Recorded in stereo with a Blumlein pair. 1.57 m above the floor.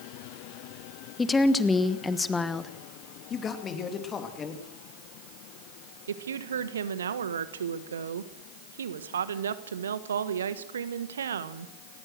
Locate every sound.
1.2 s a woman speaking: 10° left, 1.5 m
3.3 s a man speaking: 25° left, 3 m
6.1 s a woman speaking: 65° right, 1.5 m